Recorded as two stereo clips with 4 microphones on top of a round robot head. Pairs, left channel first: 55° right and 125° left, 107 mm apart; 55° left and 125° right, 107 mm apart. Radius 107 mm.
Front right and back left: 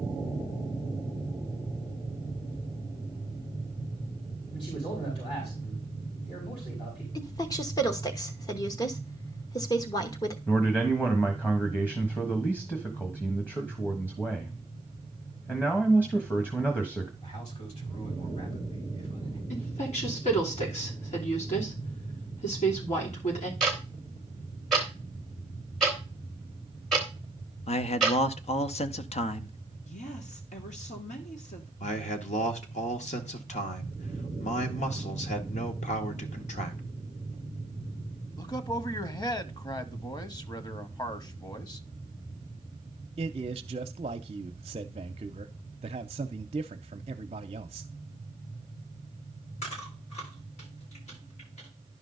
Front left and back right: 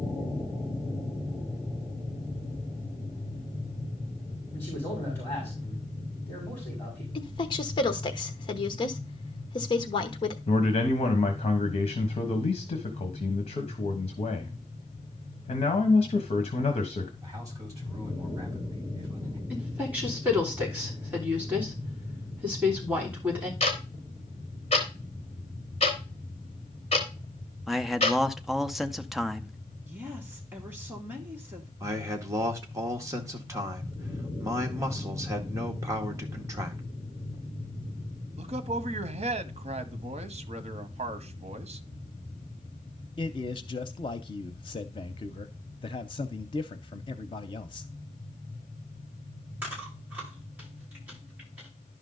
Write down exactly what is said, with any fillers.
When she was old enough to ask, they were mostly about people. Infectious fiddlesticks, said Eustace, his face white with... Nor did anyone of my congregation throw the least difficulty in the churchwarden's way. And now I must refer to another circ... The house goes to ruin more rapidly. Infectious fiddlesticks, said Eustace, his face white with... En- I had lost all sense of time. Yes, ever so many since... I had lost all sense of time. My muscles had no power to contract. Look up over your head, cried the voice, rather a harsh voice. It is just like you, said Vancouver, that had something different from everybody else.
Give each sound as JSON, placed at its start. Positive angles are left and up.
{"t": 4.5, "sound": "a man speaking", "azimuth_deg": -20, "distance_m": 5.5}
{"t": 7.2, "sound": "a woman speaking", "azimuth_deg": 5, "distance_m": 1.0}
{"t": 10.5, "sound": "a man speaking", "azimuth_deg": 20, "distance_m": 1.5}
{"t": 17.2, "sound": "a man speaking", "azimuth_deg": -65, "distance_m": 5.0}
{"t": 19.5, "sound": "a woman speaking", "azimuth_deg": -50, "distance_m": 3.5}
{"t": 23.6, "sound": "ticking", "azimuth_deg": 35, "distance_m": 1.0}
{"t": 27.7, "sound": "a man speaking", "azimuth_deg": -40, "distance_m": 0.8}
{"t": 29.9, "sound": "a woman speaking", "azimuth_deg": -55, "distance_m": 1.5}
{"t": 31.8, "sound": "a man speaking", "azimuth_deg": -65, "distance_m": 1.3}
{"t": 38.4, "sound": "a man speaking", "azimuth_deg": -105, "distance_m": 1.0}
{"t": 43.2, "sound": "a man speaking", "azimuth_deg": 95, "distance_m": 0.6}
{"t": 49.6, "sound": "chewing", "azimuth_deg": -55, "distance_m": 9.0}